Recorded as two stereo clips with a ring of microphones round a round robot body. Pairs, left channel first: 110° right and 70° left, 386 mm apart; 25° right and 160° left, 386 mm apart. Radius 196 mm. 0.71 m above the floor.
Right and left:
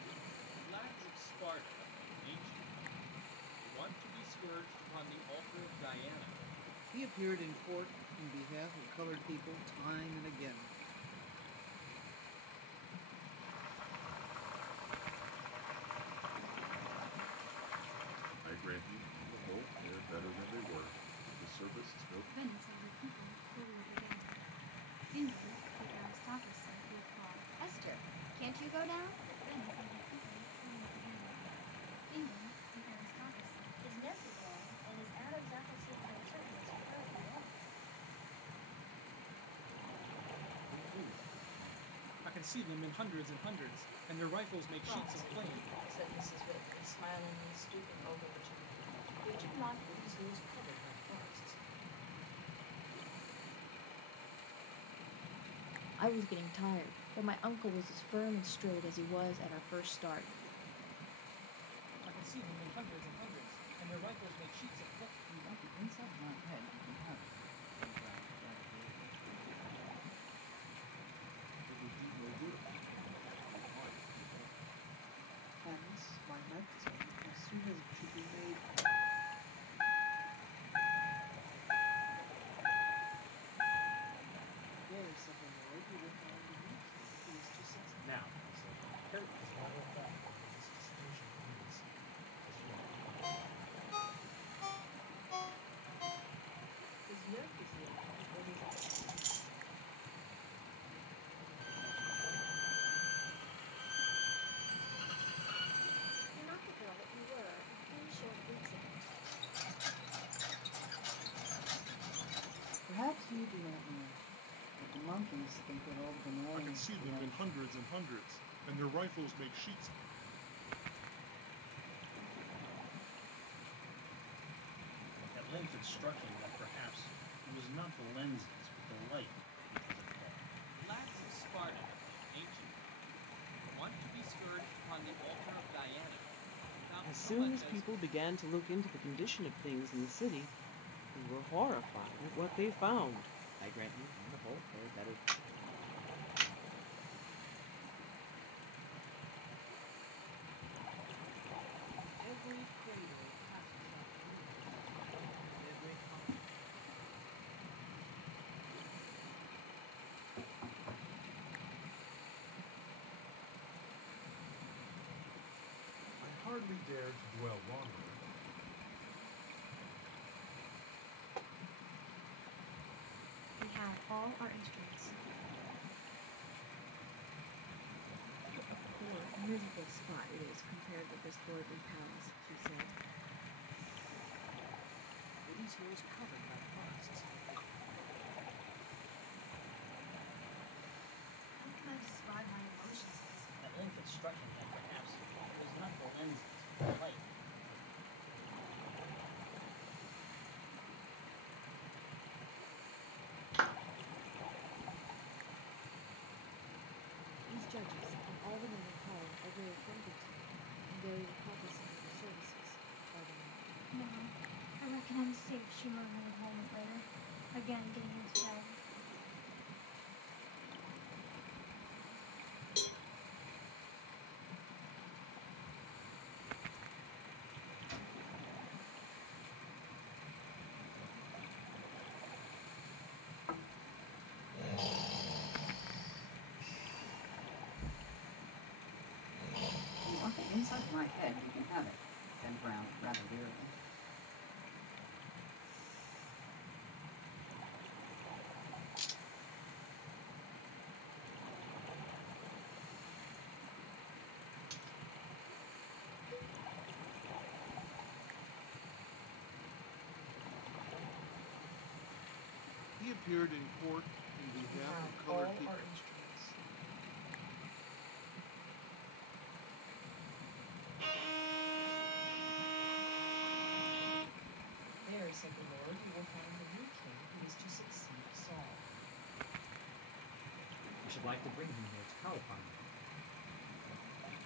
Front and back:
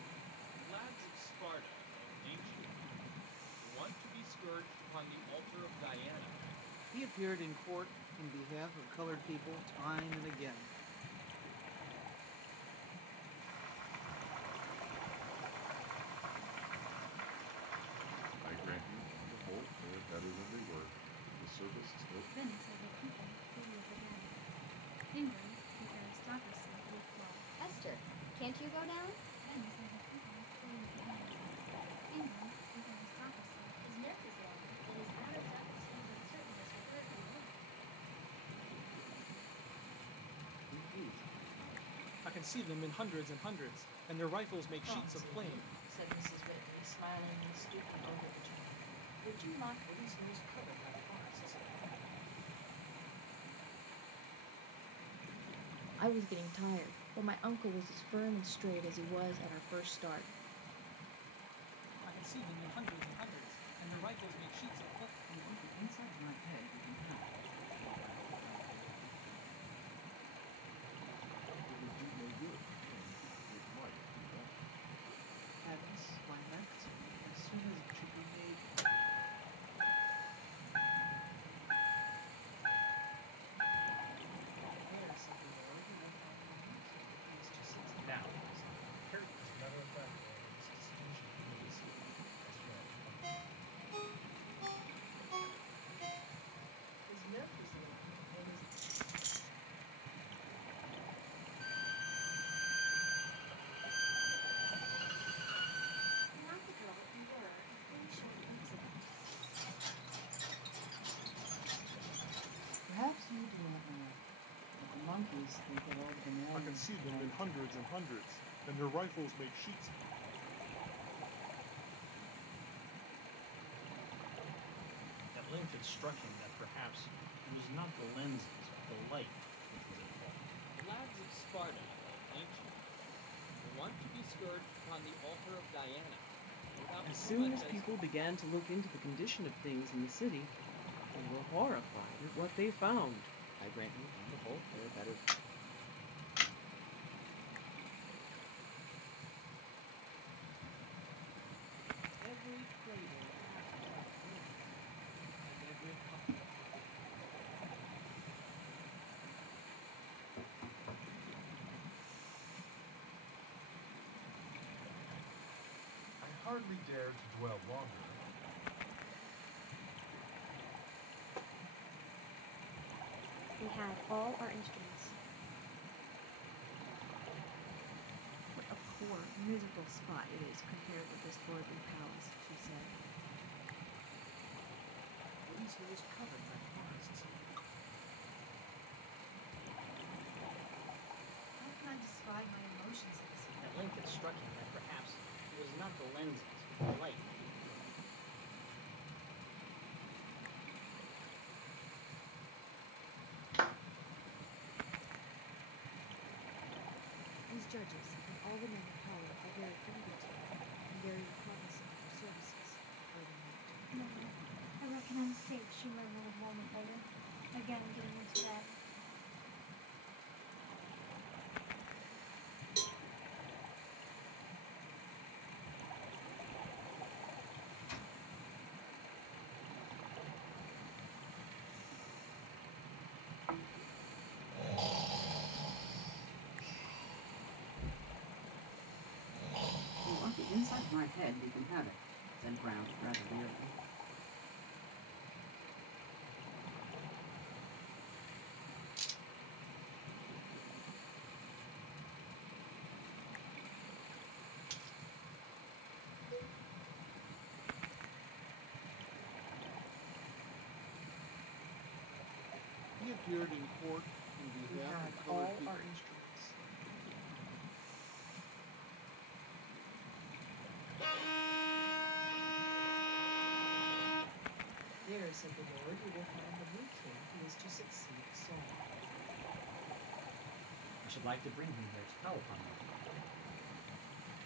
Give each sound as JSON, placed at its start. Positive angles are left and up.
{"t": 0.6, "sound": "a man speaking", "azimuth_deg": -175, "distance_m": 1.3}
{"t": 6.9, "sound": "a man speaking", "azimuth_deg": 75, "distance_m": 0.5}
{"t": 13.4, "sound": "boiling", "azimuth_deg": -155, "distance_m": 1.9}
{"t": 18.4, "sound": "a man speaking", "azimuth_deg": 100, "distance_m": 1.2}
{"t": 22.3, "sound": "a woman speaking", "azimuth_deg": 105, "distance_m": 1.0}
{"t": 27.6, "sound": "a woman speaking", "azimuth_deg": 50, "distance_m": 0.9}
{"t": 29.4, "sound": "a woman speaking", "azimuth_deg": -150, "distance_m": 2.0}
{"t": 33.8, "sound": "a woman speaking", "azimuth_deg": -140, "distance_m": 2.0}
{"t": 40.7, "sound": "a man speaking", "azimuth_deg": 60, "distance_m": 1.2}
{"t": 42.2, "sound": "a man speaking", "azimuth_deg": 65, "distance_m": 0.7}
{"t": 44.9, "sound": "a woman speaking", "azimuth_deg": -160, "distance_m": 2.0}
{"t": 49.9, "sound": "a man speaking", "azimuth_deg": 140, "distance_m": 1.7}
{"t": 56.0, "sound": "a woman speaking", "azimuth_deg": -155, "distance_m": 0.7}
{"t": 62.1, "sound": "a man speaking", "azimuth_deg": 5, "distance_m": 0.9}
{"t": 65.2, "sound": "a man speaking", "azimuth_deg": 5, "distance_m": 1.2}
{"t": 71.7, "sound": "a man speaking", "azimuth_deg": 50, "distance_m": 0.9}
{"t": 75.6, "sound": "a woman speaking", "azimuth_deg": 145, "distance_m": 1.6}
{"t": 78.8, "sound": "a chime", "azimuth_deg": -145, "distance_m": 0.8}
{"t": 84.9, "sound": "a woman speaking", "azimuth_deg": 170, "distance_m": 1.9}
{"t": 88.0, "sound": "a man speaking", "azimuth_deg": 165, "distance_m": 1.8}
{"t": 89.4, "sound": "a man speaking", "azimuth_deg": 175, "distance_m": 2.5}
{"t": 93.2, "sound": "a ringtone", "azimuth_deg": -130, "distance_m": 1.1}
{"t": 97.1, "sound": "a woman speaking", "azimuth_deg": 135, "distance_m": 1.7}
{"t": 98.7, "sound": "keys jangling", "azimuth_deg": 95, "distance_m": 0.7}
{"t": 101.6, "sound": "a violin", "azimuth_deg": -145, "distance_m": 2.0}
{"t": 106.4, "sound": "a woman speaking", "azimuth_deg": -170, "distance_m": 2.0}
{"t": 109.0, "sound": "cutlery clinking", "azimuth_deg": -125, "distance_m": 1.1}
{"t": 112.9, "sound": "a woman speaking", "azimuth_deg": 160, "distance_m": 1.3}
{"t": 116.5, "sound": "a man speaking", "azimuth_deg": 55, "distance_m": 0.5}
{"t": 125.3, "sound": "a man speaking", "azimuth_deg": 120, "distance_m": 1.8}
{"t": 130.8, "sound": "a man speaking", "azimuth_deg": 50, "distance_m": 0.8}
{"t": 137.1, "sound": "a woman speaking", "azimuth_deg": -60, "distance_m": 0.5}
{"t": 143.6, "sound": "a man speaking", "azimuth_deg": 35, "distance_m": 0.5}
{"t": 145.3, "sound": "a camera shutter", "azimuth_deg": 15, "distance_m": 0.9}
{"t": 152.2, "sound": "a man speaking", "azimuth_deg": 85, "distance_m": 0.9}
{"t": 156.3, "sound": "a whoosh", "azimuth_deg": 120, "distance_m": 0.8}
{"t": 160.4, "sound": "knocking", "azimuth_deg": 45, "distance_m": 1.2}
{"t": 166.2, "sound": "a man speaking", "azimuth_deg": 135, "distance_m": 1.8}
{"t": 171.4, "sound": "tapping", "azimuth_deg": 75, "distance_m": 0.9}
{"t": 173.6, "sound": "a woman speaking", "azimuth_deg": 70, "distance_m": 0.9}
{"t": 178.6, "sound": "a woman speaking", "azimuth_deg": 120, "distance_m": 0.6}
{"t": 185.4, "sound": "a man speaking", "azimuth_deg": -155, "distance_m": 0.9}
{"t": 187.6, "sound": "dripping", "azimuth_deg": -150, "distance_m": 1.2}
{"t": 191.6, "sound": "a woman speaking", "azimuth_deg": 175, "distance_m": 2.5}
{"t": 193.6, "sound": "a man speaking", "azimuth_deg": 100, "distance_m": 1.7}
{"t": 196.8, "sound": "a thud", "azimuth_deg": -120, "distance_m": 0.8}
{"t": 203.5, "sound": "a clap", "azimuth_deg": 100, "distance_m": 0.8}
{"t": 207.5, "sound": "a woman speaking", "azimuth_deg": 10, "distance_m": 0.5}
{"t": 213.9, "sound": "a woman speaking", "azimuth_deg": -135, "distance_m": 2.0}
{"t": 218.3, "sound": "a cowbell", "azimuth_deg": -155, "distance_m": 2.0}
{"t": 222.8, "sound": "a cowbell", "azimuth_deg": -160, "distance_m": 1.9}
{"t": 227.5, "sound": "a microwave", "azimuth_deg": 15, "distance_m": 1.2}
{"t": 233.5, "sound": "snoring", "azimuth_deg": 180, "distance_m": 1.5}
{"t": 239.9, "sound": "a man speaking", "azimuth_deg": -155, "distance_m": 1.8}
{"t": 243.1, "sound": "tapping", "azimuth_deg": 115, "distance_m": 0.9}
{"t": 249.0, "sound": "a crack", "azimuth_deg": -170, "distance_m": 2.5}
{"t": 254.7, "sound": "a splash", "azimuth_deg": 130, "distance_m": 0.7}
{"t": 256.3, "sound": "a cowbell", "azimuth_deg": 170, "distance_m": 1.8}
{"t": 263.0, "sound": "a man speaking", "azimuth_deg": -130, "distance_m": 0.5}
{"t": 264.7, "sound": "a woman speaking", "azimuth_deg": 100, "distance_m": 1.9}
{"t": 271.0, "sound": "a violin", "azimuth_deg": 55, "distance_m": 1.3}
{"t": 275.1, "sound": "a woman speaking", "azimuth_deg": 90, "distance_m": 1.8}
{"t": 281.0, "sound": "a man speaking", "azimuth_deg": -170, "distance_m": 1.1}